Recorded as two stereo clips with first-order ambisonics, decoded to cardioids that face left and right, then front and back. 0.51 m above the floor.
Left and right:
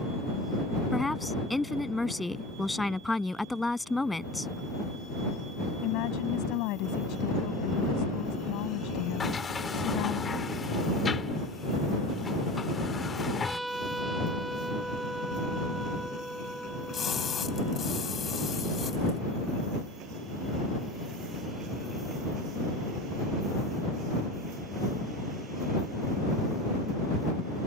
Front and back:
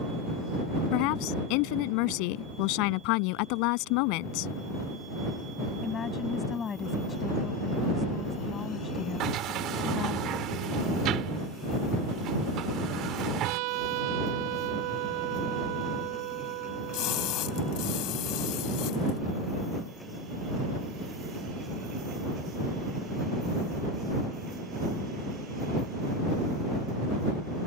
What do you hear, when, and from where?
0.9 s a woman speaking: 5° left
5.8 s a woman speaking: 70° left
9.2 s a sliding door: 160° left
13.4 s a trumpet: 175° right
16.9 s a splash: 25° left